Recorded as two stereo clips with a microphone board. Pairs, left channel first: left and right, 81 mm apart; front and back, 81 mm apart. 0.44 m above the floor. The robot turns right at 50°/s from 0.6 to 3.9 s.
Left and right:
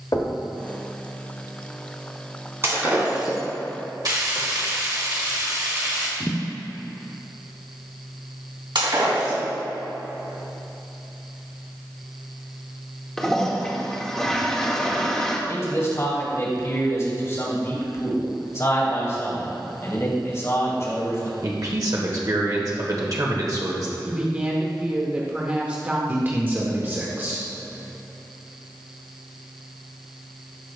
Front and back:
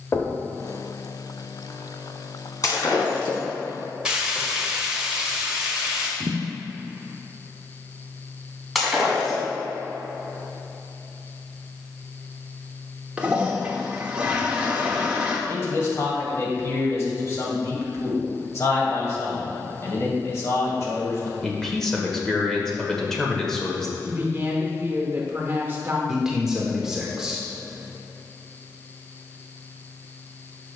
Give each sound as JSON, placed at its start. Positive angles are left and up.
{"t": 0.1, "sound": "knocking", "azimuth_deg": 60, "distance_m": 1.1}
{"t": 2.6, "sound": "breaking glass", "azimuth_deg": -35, "distance_m": 2.0}
{"t": 4.0, "sound": "frying", "azimuth_deg": -105, "distance_m": 1.6}
{"t": 6.2, "sound": "a thud", "azimuth_deg": 175, "distance_m": 0.8}
{"t": 8.8, "sound": "breaking glass", "azimuth_deg": -90, "distance_m": 2.5}
{"t": 13.2, "sound": "a toilet flushing", "azimuth_deg": 160, "distance_m": 1.0}
{"t": 15.5, "sound": "a man speaking", "azimuth_deg": 45, "distance_m": 2.5}
{"t": 21.4, "sound": "a man speaking", "azimuth_deg": -80, "distance_m": 1.3}
{"t": 24.1, "sound": "a woman speaking", "azimuth_deg": -150, "distance_m": 0.9}
{"t": 26.1, "sound": "a man speaking", "azimuth_deg": -105, "distance_m": 1.1}